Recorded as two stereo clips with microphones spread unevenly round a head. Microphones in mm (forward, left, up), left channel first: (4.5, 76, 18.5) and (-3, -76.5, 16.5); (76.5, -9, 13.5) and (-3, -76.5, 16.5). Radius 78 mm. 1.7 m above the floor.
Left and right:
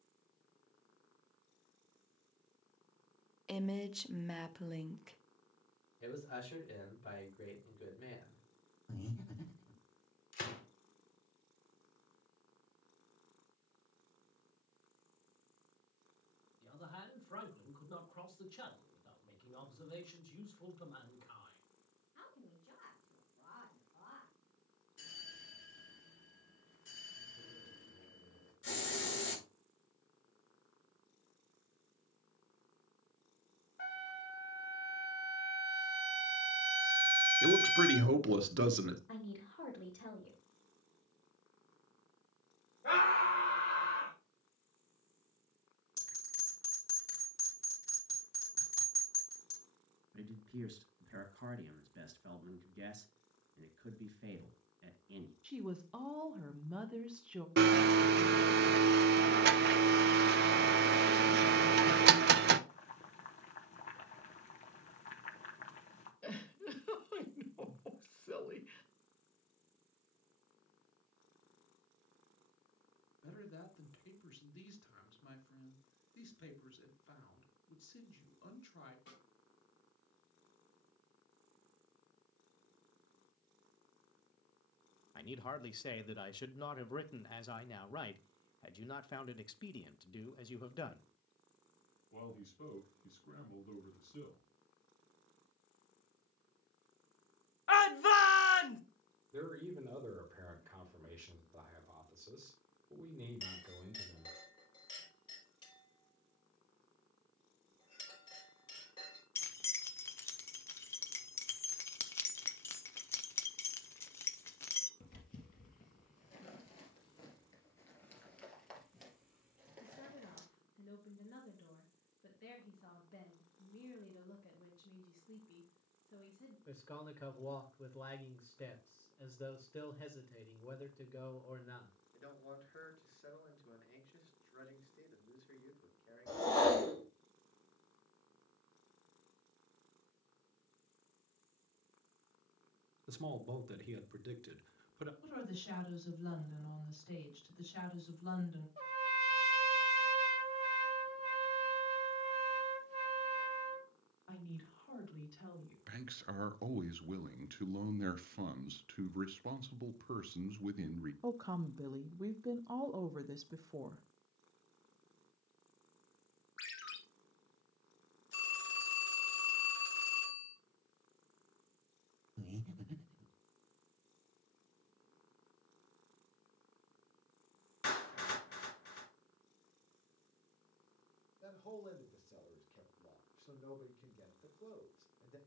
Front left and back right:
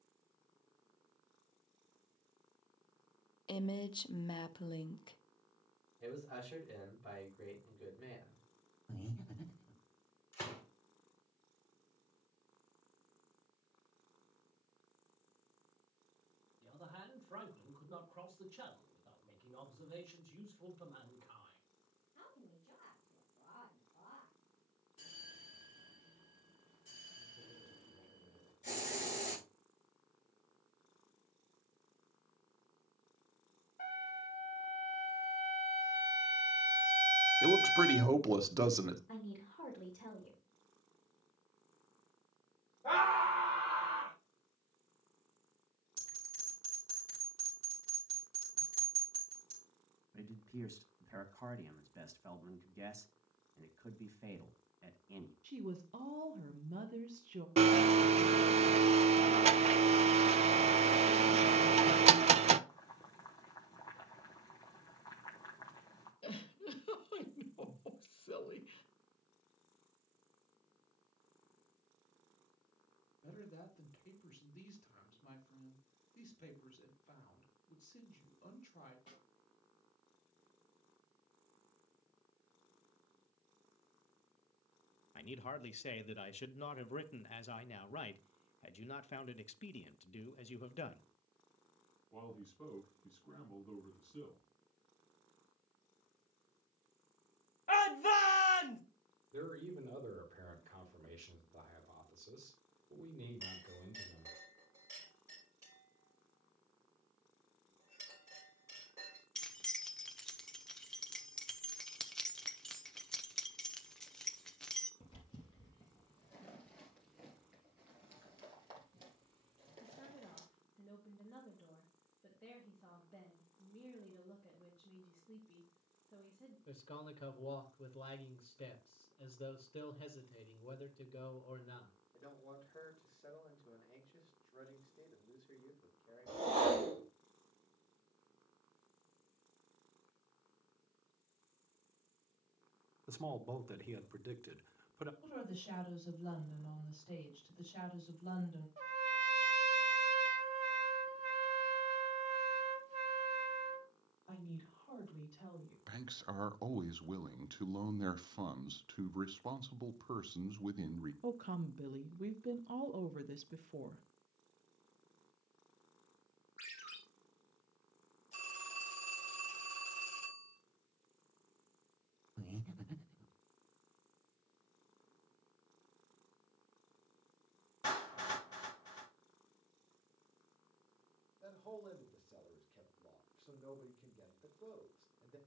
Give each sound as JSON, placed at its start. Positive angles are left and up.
{"t": 3.5, "sound": "a woman speaking", "azimuth_deg": -5, "distance_m": 0.7}
{"t": 6.0, "sound": "a man speaking", "azimuth_deg": 130, "distance_m": 6.0}
{"t": 8.9, "sound": "breathing", "azimuth_deg": 80, "distance_m": 1.2}
{"t": 10.3, "sound": "a gunshot", "azimuth_deg": 115, "distance_m": 2.0}
{"t": 16.6, "sound": "a man speaking", "azimuth_deg": 145, "distance_m": 3.5}
{"t": 22.1, "sound": "a woman speaking", "azimuth_deg": 85, "distance_m": 2.5}
{"t": 25.0, "sound": "a bell", "azimuth_deg": 95, "distance_m": 4.0}
{"t": 28.6, "sound": "a hiss", "azimuth_deg": 80, "distance_m": 7.5}
{"t": 33.8, "sound": "a trumpet", "azimuth_deg": 70, "distance_m": 3.0}
{"t": 37.4, "sound": "a man speaking", "azimuth_deg": -85, "distance_m": 1.0}
{"t": 39.1, "sound": "a woman speaking", "azimuth_deg": 70, "distance_m": 2.0}
{"t": 42.8, "sound": "a scream", "azimuth_deg": 110, "distance_m": 7.5}
{"t": 46.0, "sound": "a bell", "azimuth_deg": 155, "distance_m": 4.0}
{"t": 50.1, "sound": "a man speaking", "azimuth_deg": -80, "distance_m": 1.4}
{"t": 55.4, "sound": "a woman speaking", "azimuth_deg": -175, "distance_m": 0.8}
{"t": 57.6, "sound": "a blender", "azimuth_deg": -115, "distance_m": 0.5}
{"t": 62.7, "sound": "boiling", "azimuth_deg": 95, "distance_m": 0.9}
{"t": 66.2, "sound": "a giggle", "azimuth_deg": 5, "distance_m": 1.2}
{"t": 73.2, "sound": "a woman speaking", "azimuth_deg": 75, "distance_m": 2.5}
{"t": 79.1, "sound": "a snare drum", "azimuth_deg": 105, "distance_m": 6.5}
{"t": 85.2, "sound": "a man speaking", "azimuth_deg": 25, "distance_m": 0.6}
{"t": 92.1, "sound": "a man speaking", "azimuth_deg": 115, "distance_m": 7.0}
{"t": 97.7, "sound": "a shout", "azimuth_deg": 80, "distance_m": 1.3}
{"t": 99.3, "sound": "a man speaking", "azimuth_deg": -170, "distance_m": 2.5}
{"t": 103.4, "sound": "a clink", "azimuth_deg": 145, "distance_m": 5.0}
{"t": 109.3, "sound": "keys jangling", "azimuth_deg": 125, "distance_m": 0.5}
{"t": 115.0, "sound": "footsteps", "azimuth_deg": 90, "distance_m": 2.5}
{"t": 119.8, "sound": "a woman speaking", "azimuth_deg": 120, "distance_m": 1.8}
{"t": 126.7, "sound": "a man speaking", "azimuth_deg": 15, "distance_m": 1.1}
{"t": 132.1, "sound": "a man speaking", "azimuth_deg": 110, "distance_m": 2.5}
{"t": 136.3, "sound": "a whoosh", "azimuth_deg": 155, "distance_m": 2.5}
{"t": 143.1, "sound": "a man speaking", "azimuth_deg": -75, "distance_m": 1.1}
{"t": 145.2, "sound": "a woman speaking", "azimuth_deg": 100, "distance_m": 8.0}
{"t": 148.8, "sound": "a trumpet", "azimuth_deg": -145, "distance_m": 1.4}
{"t": 154.3, "sound": "a woman speaking", "azimuth_deg": 95, "distance_m": 5.0}
{"t": 155.9, "sound": "a man speaking", "azimuth_deg": -105, "distance_m": 0.5}
{"t": 161.2, "sound": "a woman speaking", "azimuth_deg": -165, "distance_m": 0.7}
{"t": 166.6, "sound": "a ringtone", "azimuth_deg": 90, "distance_m": 2.0}
{"t": 168.3, "sound": "a phone ringing", "azimuth_deg": 95, "distance_m": 6.5}
{"t": 172.4, "sound": "breathing", "azimuth_deg": -75, "distance_m": 0.6}
{"t": 177.8, "sound": "a clap", "azimuth_deg": 105, "distance_m": 6.5}
{"t": 181.4, "sound": "a man speaking", "azimuth_deg": 135, "distance_m": 3.5}